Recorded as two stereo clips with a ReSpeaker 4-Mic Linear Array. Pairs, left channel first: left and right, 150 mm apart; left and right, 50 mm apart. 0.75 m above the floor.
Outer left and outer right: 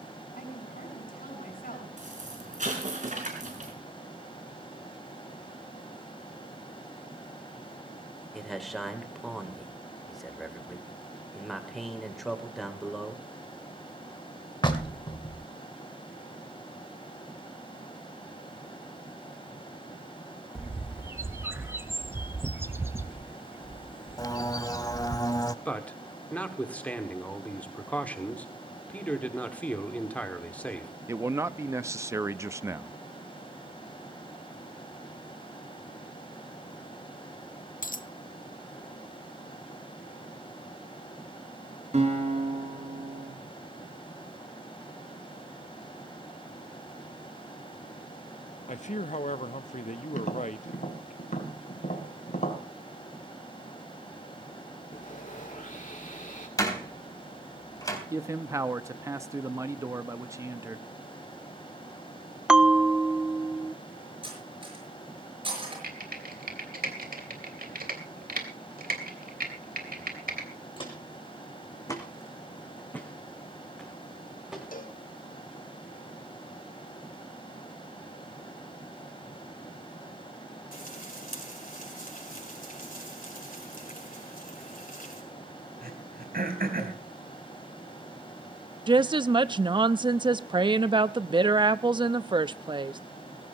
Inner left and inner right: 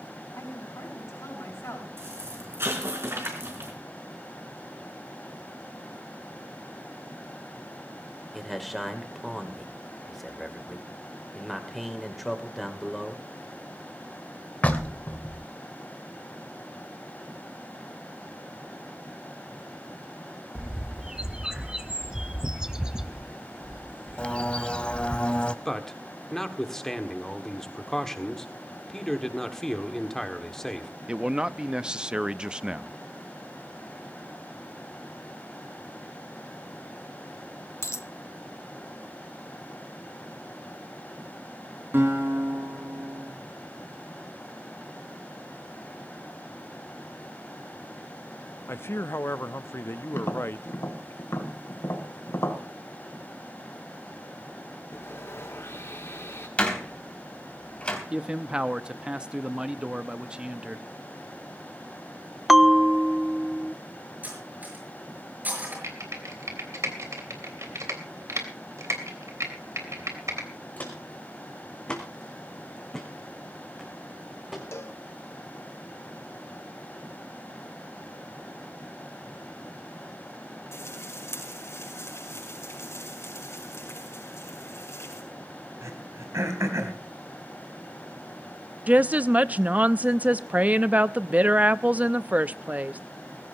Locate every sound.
0.3 s a woman speaking: 65° left (ahead or behind), 6.5 m
2.0 s an explosion: 55° right (ahead or behind), 4.5 m
8.3 s a man speaking: centre (ahead or behind), 2.5 m
14.6 s knocking: 30° left (ahead or behind), 2.0 m
20.6 s a bird: 15° right (ahead or behind), 0.7 m
24.2 s a bird: 25° left (ahead or behind), 0.6 m
25.6 s a man speaking: 10° left (ahead or behind), 1.8 m
31.1 s a man speaking: 20° right (ahead or behind), 0.5 m
37.8 s a dropped coin: 65° left (ahead or behind), 0.6 m
41.9 s a guitar: 45° right (ahead or behind), 5.5 m
48.7 s a man speaking: 50° left (ahead or behind), 0.6 m
50.1 s tapping: 55° left (ahead or behind), 3 m
54.9 s sawing: 60° left (ahead or behind), 2.5 m
56.6 s a door slam: 25° left (ahead or behind), 3.5 m
58.1 s a man speaking: 20° right (ahead or behind), 0.6 m
62.5 s a bell: 5° right (ahead or behind), 0.6 m
64.2 s cutlery clinking: 35° right (ahead or behind), 6.5 m
65.8 s typing on a keyboard: 80° right, 3 m
70.8 s footsteps: 35° left (ahead or behind), 3 m; by 74.6 s 5° right (ahead or behind), 3.5 m
74.7 s a cowbell: 65° left (ahead or behind), 1.5 m
80.7 s frying: 65° left (ahead or behind), 6.5 m
85.8 s throat clearing: 80° right, 3 m
88.9 s a woman speaking: 30° right (ahead or behind), 0.5 m